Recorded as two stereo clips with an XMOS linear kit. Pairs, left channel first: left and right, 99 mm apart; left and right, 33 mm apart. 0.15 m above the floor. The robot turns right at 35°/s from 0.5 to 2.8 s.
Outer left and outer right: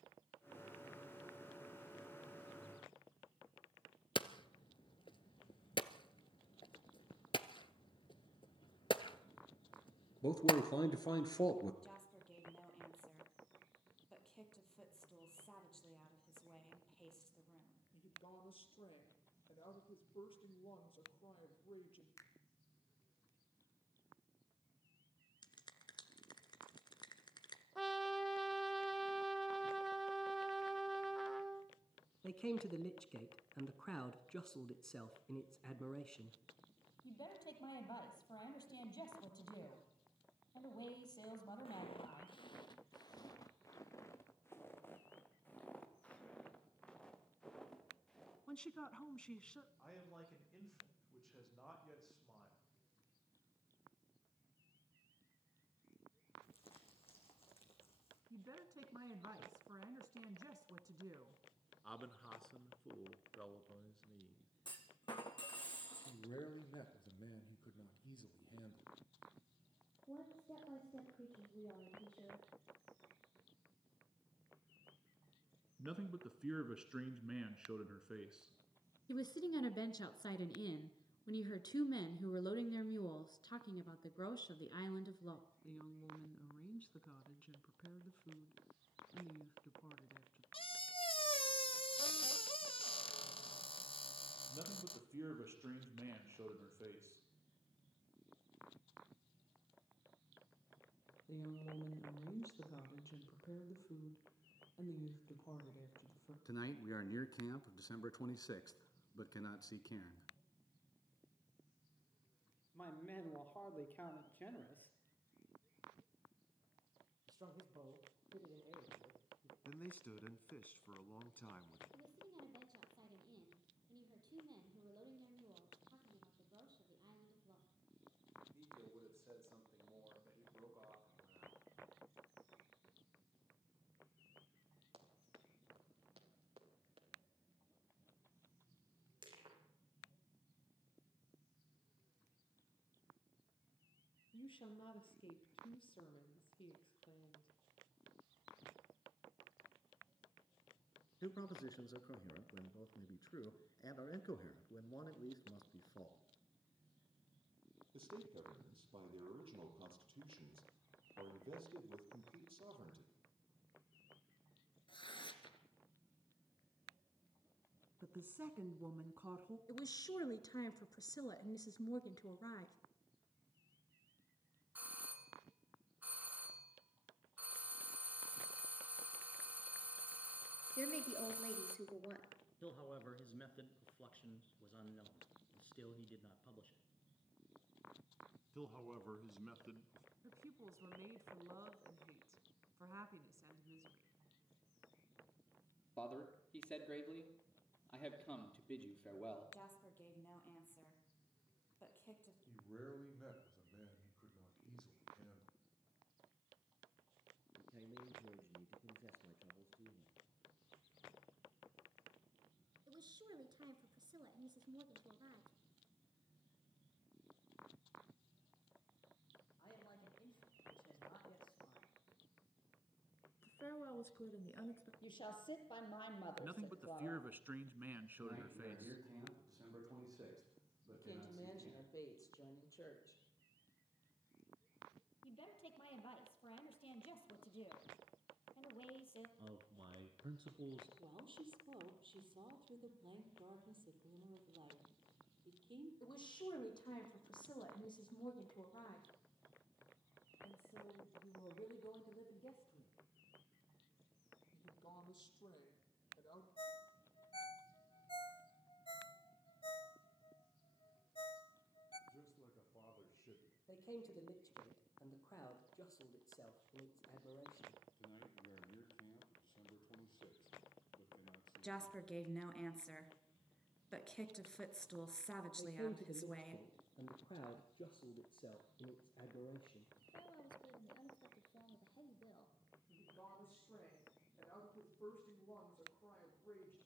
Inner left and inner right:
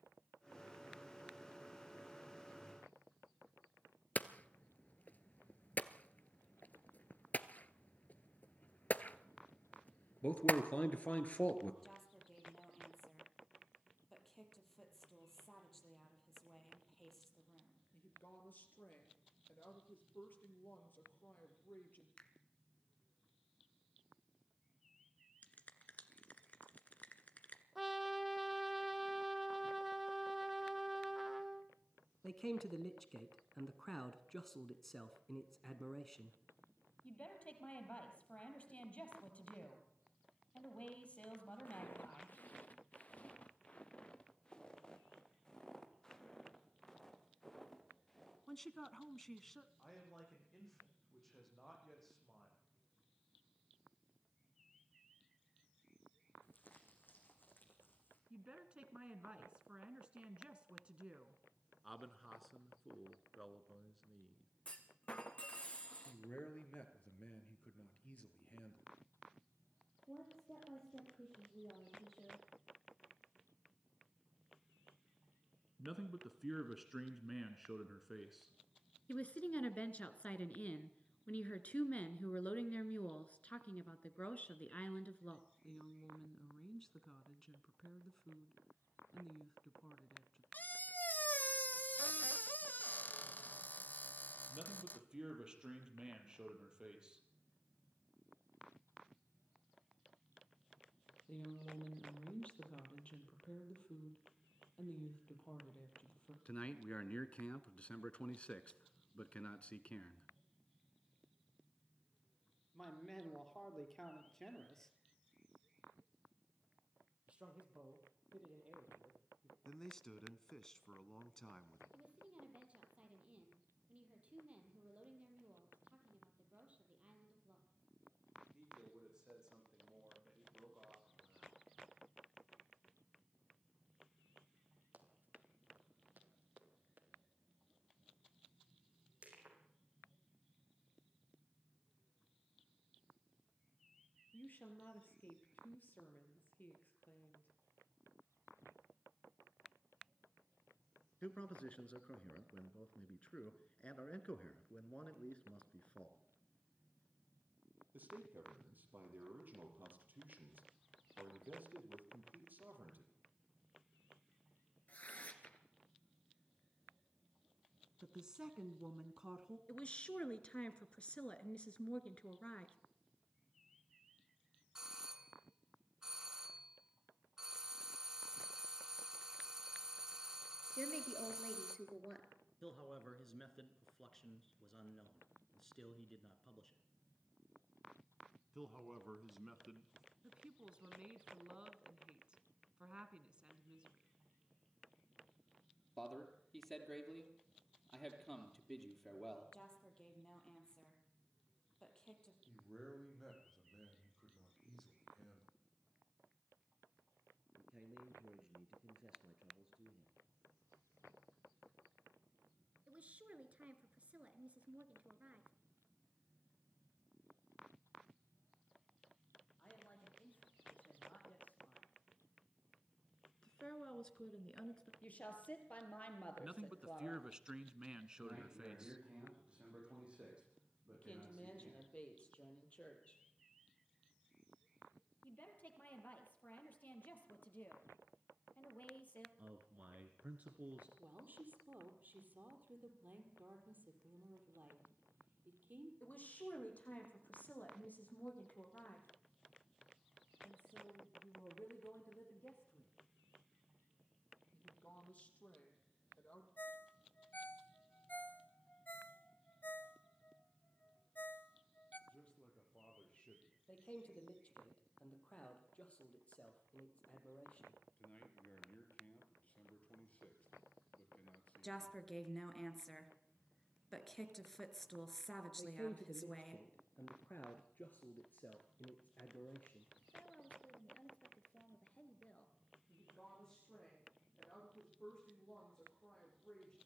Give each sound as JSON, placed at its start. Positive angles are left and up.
{"t": 4.2, "sound": "hammering", "side_deg": 60, "distance_m": 0.9}
{"t": 10.2, "sound": "a man speaking", "side_deg": 45, "distance_m": 2.5}
{"t": 11.8, "sound": "a woman speaking", "side_deg": 5, "distance_m": 4.5}
{"t": 17.9, "sound": "a woman speaking", "side_deg": 70, "distance_m": 4.5}
{"t": 22.2, "sound": "a finger snap", "side_deg": 30, "distance_m": 1.5}
{"t": 25.4, "sound": "a finger snap", "side_deg": 50, "distance_m": 1.7}
{"t": 27.8, "sound": "a trumpet", "side_deg": 0, "distance_m": 1.0}
{"t": 32.2, "sound": "a man speaking", "side_deg": 5, "distance_m": 1.2}
{"t": 37.0, "sound": "a woman speaking", "side_deg": 45, "distance_m": 5.5}
{"t": 41.6, "sound": "footsteps", "side_deg": 70, "distance_m": 1.4}
{"t": 48.5, "sound": "a woman speaking", "side_deg": 10, "distance_m": 1.0}
{"t": 49.8, "sound": "a man speaking", "side_deg": 5, "distance_m": 7.0}
{"t": 56.4, "sound": "crumpling", "side_deg": 80, "distance_m": 5.0}
{"t": 58.3, "sound": "a woman speaking", "side_deg": -35, "distance_m": 1.5}
{"t": 61.8, "sound": "a man speaking", "side_deg": 5, "distance_m": 1.5}
{"t": 64.7, "sound": "a clunk", "side_deg": 50, "distance_m": 2.5}
{"t": 66.0, "sound": "a man speaking", "side_deg": 55, "distance_m": 3.0}
{"t": 70.1, "sound": "a woman speaking", "side_deg": 10, "distance_m": 6.0}
{"t": 75.8, "sound": "a man speaking", "side_deg": -10, "distance_m": 1.5}
{"t": 79.1, "sound": "a woman speaking", "side_deg": 45, "distance_m": 1.6}
{"t": 85.6, "sound": "a woman speaking", "side_deg": 15, "distance_m": 1.5}
{"t": 90.5, "sound": "a squeak", "side_deg": 70, "distance_m": 0.6}
{"t": 94.5, "sound": "a man speaking", "side_deg": -30, "distance_m": 4.5}
{"t": 101.3, "sound": "a woman speaking", "side_deg": 35, "distance_m": 4.0}
{"t": 106.5, "sound": "a man speaking", "side_deg": 40, "distance_m": 1.4}
{"t": 112.7, "sound": "a man speaking", "side_deg": 20, "distance_m": 3.0}
{"t": 117.3, "sound": "a man speaking", "side_deg": -40, "distance_m": 4.5}
{"t": 119.7, "sound": "a man speaking", "side_deg": 15, "distance_m": 1.2}
{"t": 121.9, "sound": "a woman speaking", "side_deg": -45, "distance_m": 4.5}
{"t": 128.5, "sound": "a man speaking", "side_deg": -25, "distance_m": 9.0}
{"t": 134.9, "sound": "running footsteps", "side_deg": -75, "distance_m": 3.5}
{"t": 139.2, "sound": "crushing", "side_deg": -55, "distance_m": 5.5}
{"t": 144.3, "sound": "a woman speaking", "side_deg": 60, "distance_m": 3.5}
{"t": 151.2, "sound": "a man speaking", "side_deg": 40, "distance_m": 2.5}
{"t": 157.9, "sound": "a man speaking", "side_deg": -70, "distance_m": 4.5}
{"t": 164.9, "sound": "tearing paper", "side_deg": 55, "distance_m": 2.5}
{"t": 168.0, "sound": "a woman speaking", "side_deg": -20, "distance_m": 1.2}
{"t": 169.7, "sound": "a woman speaking", "side_deg": 40, "distance_m": 1.8}
{"t": 174.8, "sound": "a doorbell", "side_deg": -15, "distance_m": 2.5}
{"t": 180.8, "sound": "a woman speaking", "side_deg": 5, "distance_m": 3.0}
{"t": 182.6, "sound": "a man speaking", "side_deg": 15, "distance_m": 2.0}
{"t": 188.5, "sound": "a man speaking", "side_deg": 0, "distance_m": 1.3}
{"t": 190.2, "sound": "a woman speaking", "side_deg": -30, "distance_m": 1.3}
{"t": 196.0, "sound": "a man speaking", "side_deg": 15, "distance_m": 3.0}
{"t": 199.5, "sound": "a woman speaking", "side_deg": 20, "distance_m": 4.5}
{"t": 202.5, "sound": "a man speaking", "side_deg": 5, "distance_m": 6.5}
{"t": 207.6, "sound": "a man speaking", "side_deg": -25, "distance_m": 2.5}
{"t": 212.9, "sound": "a woman speaking", "side_deg": -45, "distance_m": 2.5}
{"t": 219.6, "sound": "a man speaking", "side_deg": 55, "distance_m": 7.0}
{"t": 223.4, "sound": "a woman speaking", "side_deg": 25, "distance_m": 2.5}
{"t": 225.0, "sound": "a woman speaking", "side_deg": 55, "distance_m": 4.0}
{"t": 226.4, "sound": "a man speaking", "side_deg": -20, "distance_m": 1.2}
{"t": 228.2, "sound": "a man speaking", "side_deg": -40, "distance_m": 9.0}
{"t": 230.9, "sound": "a woman speaking", "side_deg": 35, "distance_m": 5.0}
{"t": 235.2, "sound": "a woman speaking", "side_deg": 70, "distance_m": 4.5}
{"t": 239.4, "sound": "a man speaking", "side_deg": -55, "distance_m": 1.7}
{"t": 241.0, "sound": "a woman speaking", "side_deg": -60, "distance_m": 5.0}
{"t": 246.0, "sound": "a woman speaking", "side_deg": 55, "distance_m": 6.0}
{"t": 250.4, "sound": "a woman speaking", "side_deg": 75, "distance_m": 6.0}
{"t": 254.5, "sound": "a woman speaking", "side_deg": 55, "distance_m": 5.0}
{"t": 256.6, "sound": "a ringtone", "side_deg": 65, "distance_m": 1.6}
{"t": 262.1, "sound": "a man speaking", "side_deg": 35, "distance_m": 5.5}
{"t": 263.7, "sound": "a man speaking", "side_deg": 35, "distance_m": 4.5}
{"t": 268.0, "sound": "a man speaking", "side_deg": 55, "distance_m": 4.0}
{"t": 271.6, "sound": "a woman speaking", "side_deg": 5, "distance_m": 2.5}
{"t": 275.6, "sound": "a man speaking", "side_deg": 60, "distance_m": 2.5}
{"t": 280.0, "sound": "a woman speaking", "side_deg": 55, "distance_m": 3.0}
{"t": 282.9, "sound": "a woman speaking", "side_deg": 20, "distance_m": 9.5}